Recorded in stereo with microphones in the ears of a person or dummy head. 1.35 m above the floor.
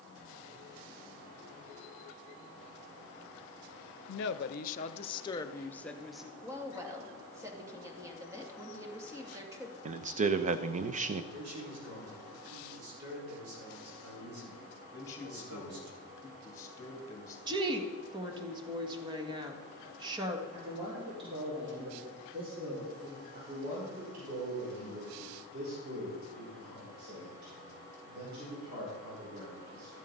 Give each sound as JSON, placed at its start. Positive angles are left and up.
{"t": 4.1, "sound": "a woman speaking", "side_deg": 65, "distance_m": 0.8}
{"t": 6.4, "sound": "a woman speaking", "side_deg": -15, "distance_m": 2.0}
{"t": 9.8, "sound": "a man speaking", "side_deg": -40, "distance_m": 0.7}
{"t": 11.3, "sound": "a man speaking", "side_deg": -85, "distance_m": 4.0}
{"t": 14.9, "sound": "a man speaking", "side_deg": 20, "distance_m": 2.5}
{"t": 17.5, "sound": "a woman speaking", "side_deg": -25, "distance_m": 1.5}
{"t": 20.5, "sound": "a man speaking", "side_deg": -30, "distance_m": 3.5}
{"t": 23.3, "sound": "a man speaking", "side_deg": -60, "distance_m": 4.0}